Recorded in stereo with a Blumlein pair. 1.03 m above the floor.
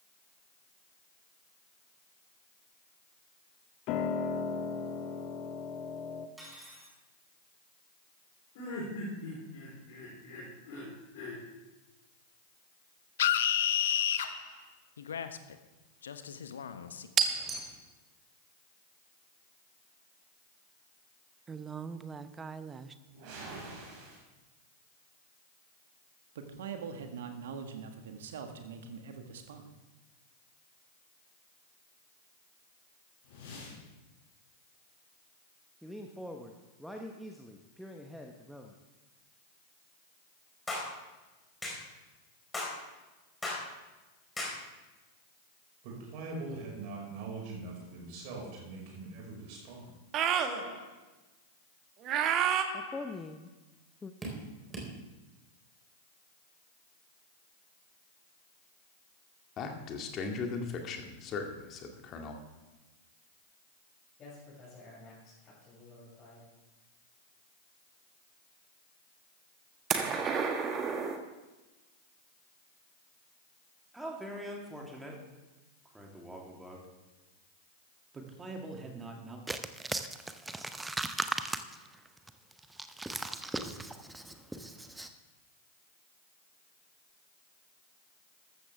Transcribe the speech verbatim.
He grasped it, just as his lungs seemed. Her long black eyelash. But Pliable had not knowledge enough of himself to make him ever respond. He leaned forward, riding easily, peering ahead at the road. But Pliable had not knowledge enough of himself to make him ever respond. Fact is stranger than fiction, certainly, said the Colonel. Yes, Professor Aronnax, Captain Wheeler replied. How very unfortunate, cried the Wogglebug. But Pliable had not knowledge.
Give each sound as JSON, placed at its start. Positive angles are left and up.
{"t": 3.9, "sound": "a piano", "azimuth_deg": 40, "distance_m": 1.0}
{"t": 6.4, "sound": "cutlery clinking", "azimuth_deg": -5, "distance_m": 4.5}
{"t": 8.6, "sound": "laughter", "azimuth_deg": 50, "distance_m": 3.5}
{"t": 13.2, "sound": "a scream", "azimuth_deg": 60, "distance_m": 1.0}
{"t": 15.0, "sound": "a man speaking", "azimuth_deg": 70, "distance_m": 1.0}
{"t": 17.2, "sound": "breaking glass", "azimuth_deg": -25, "distance_m": 1.7}
{"t": 21.5, "sound": "a woman speaking", "azimuth_deg": -20, "distance_m": 0.7}
{"t": 23.1, "sound": "a whoosh", "azimuth_deg": -45, "distance_m": 4.5}
{"t": 26.4, "sound": "a man speaking", "azimuth_deg": -60, "distance_m": 1.6}
{"t": 33.2, "sound": "a whoosh", "azimuth_deg": 50, "distance_m": 5.5}
{"t": 35.8, "sound": "a man speaking", "azimuth_deg": 0, "distance_m": 1.0}
{"t": 40.7, "sound": "a clap", "azimuth_deg": 10, "distance_m": 4.5}
{"t": 45.8, "sound": "a man speaking", "azimuth_deg": -45, "distance_m": 5.5}
{"t": 50.1, "sound": "a scream", "azimuth_deg": -35, "distance_m": 1.7}
{"t": 52.7, "sound": "a woman speaking", "azimuth_deg": 15, "distance_m": 0.8}
{"t": 54.2, "sound": "dripping", "azimuth_deg": -15, "distance_m": 4.0}
{"t": 59.6, "sound": "a man speaking", "azimuth_deg": 30, "distance_m": 2.0}
{"t": 64.2, "sound": "a man speaking", "azimuth_deg": 25, "distance_m": 7.0}
{"t": 69.9, "sound": "a gunshot", "azimuth_deg": -30, "distance_m": 1.5}
{"t": 73.9, "sound": "a man speaking", "azimuth_deg": -5, "distance_m": 3.0}
{"t": 78.1, "sound": "a man speaking", "azimuth_deg": -20, "distance_m": 2.5}
{"t": 79.5, "sound": "tearing paper", "azimuth_deg": -10, "distance_m": 0.7}
{"t": 83.0, "sound": "writing", "azimuth_deg": -5, "distance_m": 0.9}